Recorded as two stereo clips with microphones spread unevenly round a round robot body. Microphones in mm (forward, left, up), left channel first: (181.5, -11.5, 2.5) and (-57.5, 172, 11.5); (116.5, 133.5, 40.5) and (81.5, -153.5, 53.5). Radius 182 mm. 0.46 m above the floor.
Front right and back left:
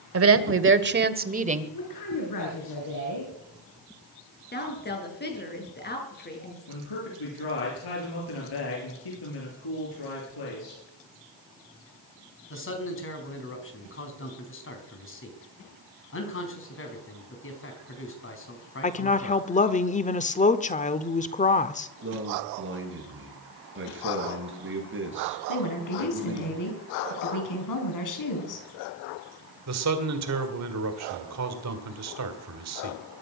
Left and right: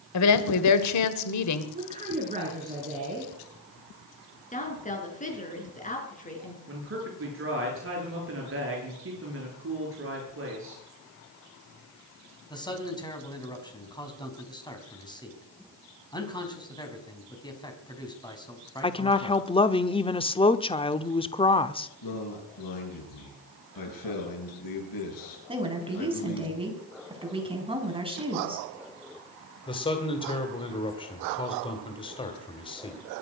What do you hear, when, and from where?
0.1 s a woman speaking: 105° left, 1.7 m; by 1.6 s 75° left, 1.7 m
1.8 s a woman speaking: 35° right, 5.5 m
4.5 s a woman speaking: 20° left, 6 m
6.7 s a man speaking: 55° right, 7 m
12.5 s a man speaking: 10° left, 4.5 m
18.8 s a woman speaking: 20° left, 1.0 m
22.0 s a man speaking: 95° left, 6.5 m
25.5 s a woman speaking: 25° right, 5 m
29.7 s a man speaking: 150° left, 1.9 m